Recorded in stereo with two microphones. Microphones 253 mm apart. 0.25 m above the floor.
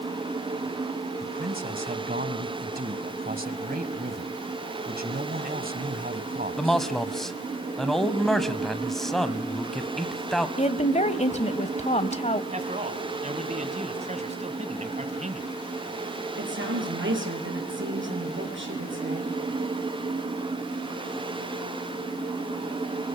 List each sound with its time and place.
1.2 s a man speaking: 35° right (ahead or behind), 1.7 m
6.6 s a man speaking: centre (ahead or behind), 1.4 m
10.6 s a woman speaking: 25° left (ahead or behind), 1.2 m
12.5 s a man speaking: 25° right (ahead or behind), 2 m
16.4 s a woman speaking: 50° right (ahead or behind), 6.5 m